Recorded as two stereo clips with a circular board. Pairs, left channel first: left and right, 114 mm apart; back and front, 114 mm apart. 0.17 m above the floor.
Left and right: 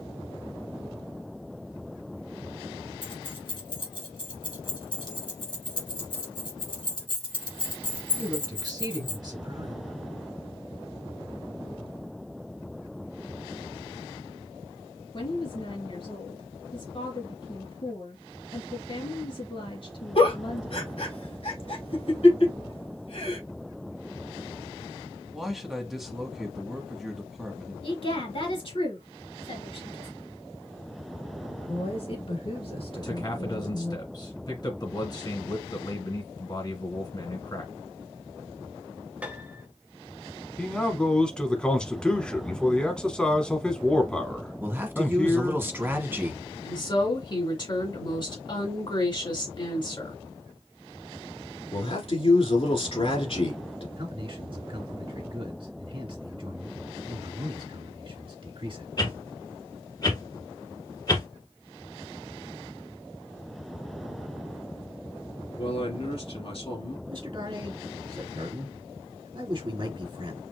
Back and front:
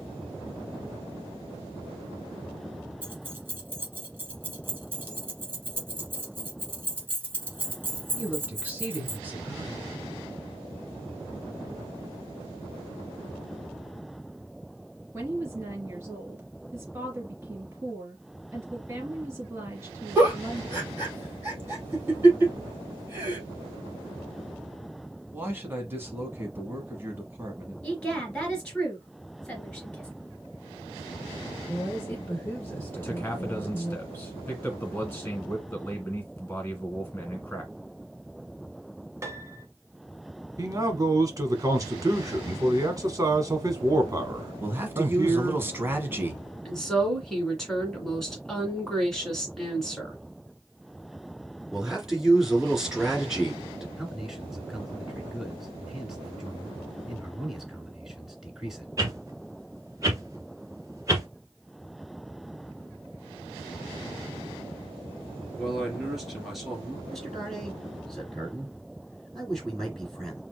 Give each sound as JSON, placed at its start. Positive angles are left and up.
{"t": 3.0, "sound": "keys jangling", "azimuth_deg": 65, "distance_m": 1.8}
{"t": 8.2, "sound": "a woman speaking", "azimuth_deg": -65, "distance_m": 2.0}
{"t": 15.1, "sound": "a woman speaking", "azimuth_deg": 65, "distance_m": 2.5}
{"t": 20.1, "sound": "a giggle", "azimuth_deg": 70, "distance_m": 2.5}
{"t": 25.3, "sound": "a man speaking", "azimuth_deg": -5, "distance_m": 1.1}
{"t": 27.8, "sound": "a woman speaking", "azimuth_deg": 100, "distance_m": 3.0}
{"t": 31.6, "sound": "a woman speaking", "azimuth_deg": 105, "distance_m": 3.0}
{"t": 33.0, "sound": "a man speaking", "azimuth_deg": 115, "distance_m": 2.5}
{"t": 39.2, "sound": "a piano", "azimuth_deg": -25, "distance_m": 0.7}
{"t": 40.6, "sound": "a man speaking", "azimuth_deg": 15, "distance_m": 1.2}
{"t": 44.6, "sound": "a man speaking", "azimuth_deg": -45, "distance_m": 1.2}
{"t": 46.6, "sound": "a woman speaking", "azimuth_deg": 95, "distance_m": 2.5}
{"t": 51.7, "sound": "a man speaking", "azimuth_deg": 85, "distance_m": 2.0}
{"t": 54.0, "sound": "a man speaking", "azimuth_deg": -85, "distance_m": 1.9}
{"t": 59.0, "sound": "a whoosh", "azimuth_deg": 50, "distance_m": 1.4}
{"t": 65.6, "sound": "a man speaking", "azimuth_deg": 90, "distance_m": 2.5}
{"t": 67.0, "sound": "a man speaking", "azimuth_deg": -95, "distance_m": 2.0}